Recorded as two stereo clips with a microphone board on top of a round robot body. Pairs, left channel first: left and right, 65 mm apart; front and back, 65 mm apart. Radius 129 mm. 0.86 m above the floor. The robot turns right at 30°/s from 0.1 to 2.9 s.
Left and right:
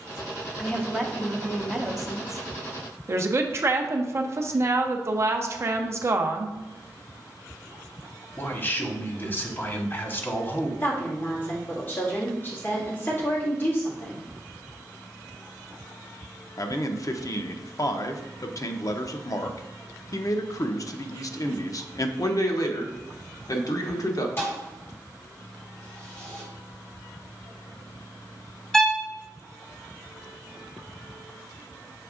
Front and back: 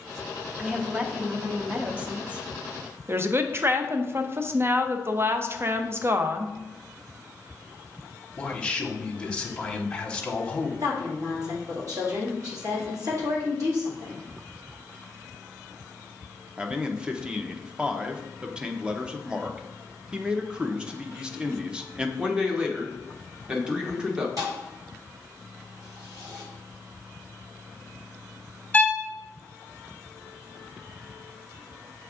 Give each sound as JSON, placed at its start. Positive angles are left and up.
{"t": 0.6, "sound": "a woman speaking", "azimuth_deg": 140, "distance_m": 0.8}
{"t": 3.1, "sound": "a woman speaking", "azimuth_deg": -130, "distance_m": 0.6}
{"t": 8.4, "sound": "a man speaking", "azimuth_deg": 60, "distance_m": 1.1}
{"t": 10.8, "sound": "a woman speaking", "azimuth_deg": 150, "distance_m": 1.8}
{"t": 16.6, "sound": "a man speaking", "azimuth_deg": 105, "distance_m": 0.6}
{"t": 22.2, "sound": "a man speaking", "azimuth_deg": 105, "distance_m": 0.8}
{"t": 24.4, "sound": "a thud", "azimuth_deg": 145, "distance_m": 1.5}
{"t": 28.7, "sound": "a violin", "azimuth_deg": 15, "distance_m": 1.0}